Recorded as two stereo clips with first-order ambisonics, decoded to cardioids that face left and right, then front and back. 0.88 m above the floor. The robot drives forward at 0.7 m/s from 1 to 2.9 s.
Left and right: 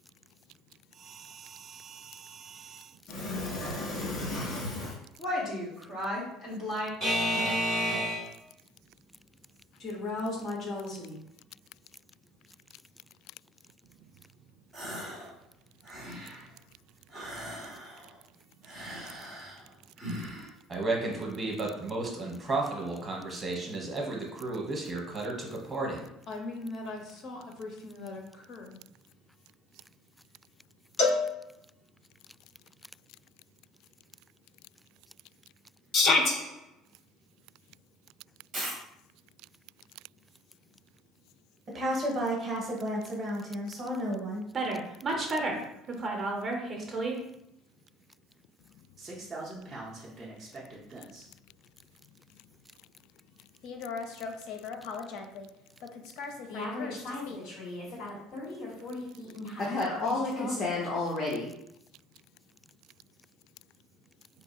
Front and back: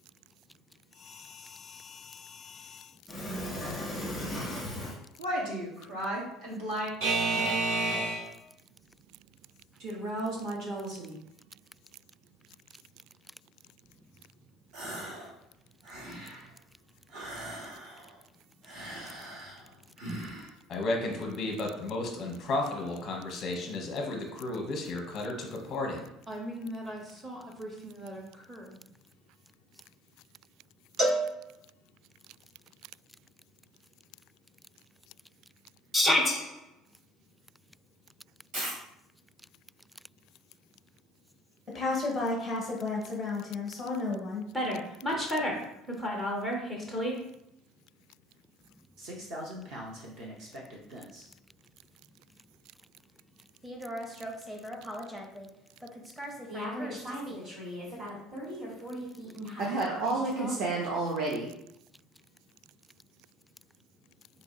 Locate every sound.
3.1 s a sliding door: 80° left, 1.0 m
5.2 s a woman speaking: 160° left, 1.3 m
7.0 s a buzzer: 165° right, 1.4 m
9.8 s a woman speaking: 145° left, 0.9 m
14.7 s a gasp: 165° right, 1.4 m
20.7 s a man speaking: 35° right, 0.7 m
26.3 s a woman speaking: 115° left, 0.6 m
31.0 s a cowbell: 115° left, 1.6 m
35.9 s a shout: 95° left, 0.6 m
38.5 s a dropped coin: 155° right, 1.8 m
41.7 s a woman speaking: 80° right, 0.8 m
44.5 s a woman speaking: 110° right, 0.6 m
49.0 s a man speaking: 160° right, 0.6 m
53.6 s a woman speaking: 105° left, 0.6 m
56.5 s a woman speaking: 140° left, 1.8 m
59.6 s a woman speaking: 155° left, 0.5 m